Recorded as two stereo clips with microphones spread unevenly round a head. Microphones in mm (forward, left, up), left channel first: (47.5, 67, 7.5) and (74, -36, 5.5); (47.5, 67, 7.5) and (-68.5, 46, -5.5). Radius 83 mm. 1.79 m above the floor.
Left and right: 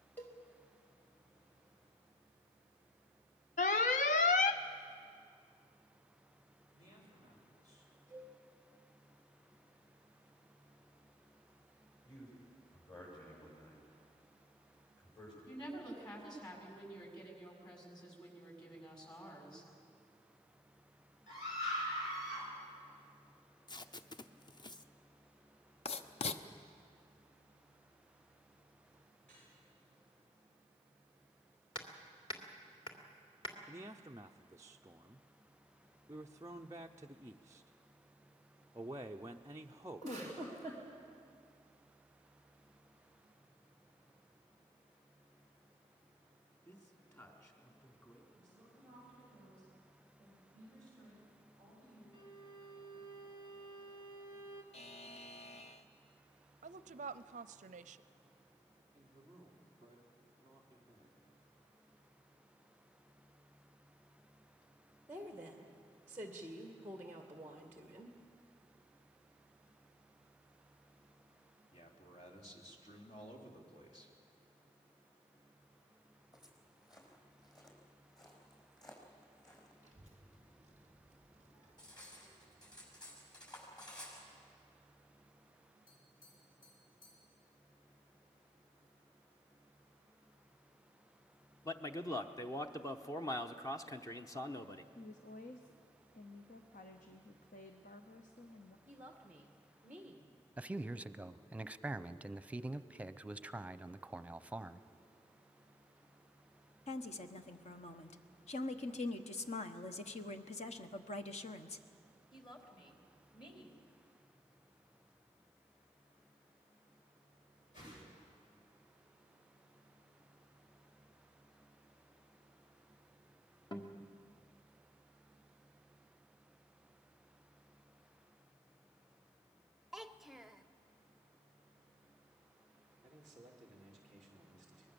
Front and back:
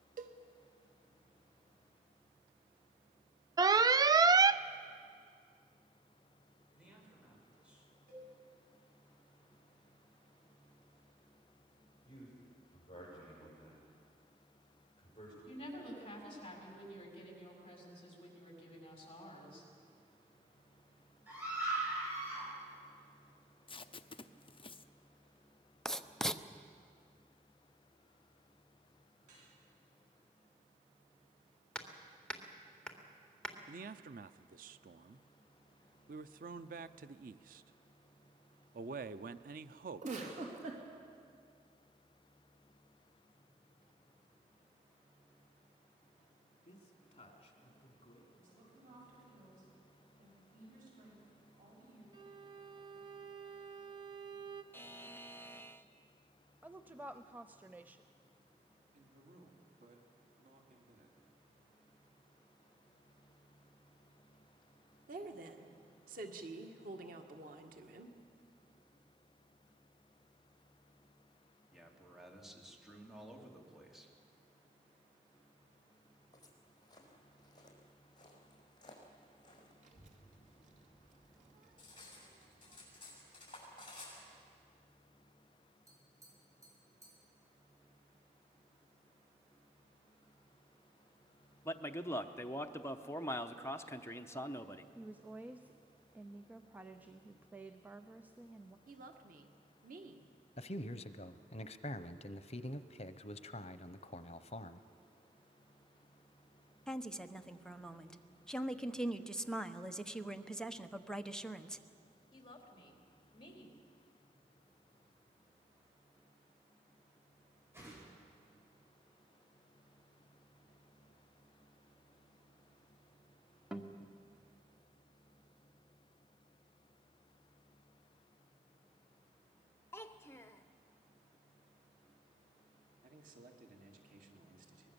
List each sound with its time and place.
0.2 s a cowbell: 175° right, 1.4 m
3.6 s an alarm: 130° left, 0.6 m
6.7 s a man speaking: 110° left, 7 m
8.1 s a cowbell: 145° right, 6 m
12.1 s a man speaking: 65° left, 7.5 m
15.4 s a woman speaking: 55° left, 7 m
21.3 s a scream: 115° left, 9 m
23.7 s tape being pulled: 55° left, 0.8 m
25.9 s writing: 95° left, 0.8 m
29.2 s dripping: 175° right, 9 m
31.8 s hammering: 85° left, 2 m
33.7 s a man speaking: 150° right, 0.6 m
40.0 s a giggle: 175° left, 3 m
46.6 s a man speaking: 45° left, 4 m
48.3 s a woman speaking: 170° right, 9 m
52.1 s a violin: 145° left, 1.2 m
54.7 s a buzzer: 80° left, 1.0 m
56.6 s a woman speaking: 90° right, 0.5 m
58.9 s a man speaking: 175° left, 3 m
65.1 s a woman speaking: 155° right, 1.8 m
71.7 s a man speaking: 100° left, 3.5 m
76.3 s footsteps: 60° left, 3.5 m; by 79.7 s 55° left, 5.5 m
79.8 s a child speaking: 175° left, 3 m
81.8 s cutlery clinking: 55° left, 8 m
85.9 s tapping: 130° left, 7.5 m
91.7 s a man speaking: 60° left, 0.9 m
95.0 s a woman speaking: 115° left, 1.0 m
98.9 s a woman speaking: 155° right, 1.6 m
100.6 s a man speaking: straight ahead, 0.7 m
106.9 s a woman speaking: 95° left, 1.1 m
112.3 s a woman speaking: 55° left, 3.5 m
117.7 s a whoosh: 120° left, 9.5 m
123.7 s a guitar: 100° left, 1.6 m
129.9 s a child speaking: 5° left, 0.8 m
133.0 s a man speaking: 165° right, 2.5 m